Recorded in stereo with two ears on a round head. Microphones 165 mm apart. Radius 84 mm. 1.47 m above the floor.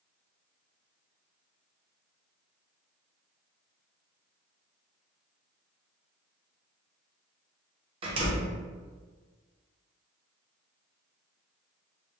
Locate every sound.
8.0 s a door slam: 30° right (ahead or behind), 0.7 m